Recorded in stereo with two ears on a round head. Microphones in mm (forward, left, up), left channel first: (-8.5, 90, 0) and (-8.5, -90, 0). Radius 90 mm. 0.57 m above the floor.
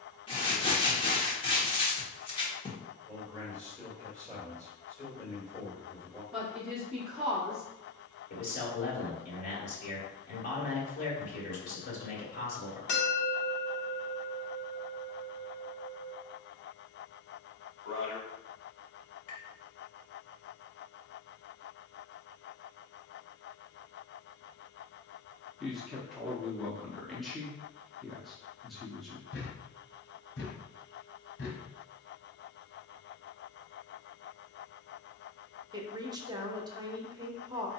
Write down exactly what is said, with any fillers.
All brands still kept silence, still bending forward with what. But it is because It was self-leveling in an atmosphere, and automatic flare computers were supposed to make it possible. Roger. He's kept tolerably well under. Ain't she? He asked, as he resumed. it reached down a tiny pink paw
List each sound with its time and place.
0.3 s crumpling: 25° left (ahead or behind), 1.3 m
3.1 s a man speaking: 10° left (ahead or behind), 1.8 m
6.3 s a woman speaking: 5° right (ahead or behind), 1.4 m
8.3 s a man speaking: 50° left (ahead or behind), 2.0 m
12.9 s a bell: 55° left (ahead or behind), 2.5 m
17.9 s a man speaking: 65° left (ahead or behind), 1.9 m
19.3 s tapping: 60° left (ahead or behind), 1.4 m
25.6 s a man speaking: centre (ahead or behind), 0.8 m
29.3 s a thud: 75° left (ahead or behind), 1.6 m
35.7 s a woman speaking: 20° right (ahead or behind), 0.7 m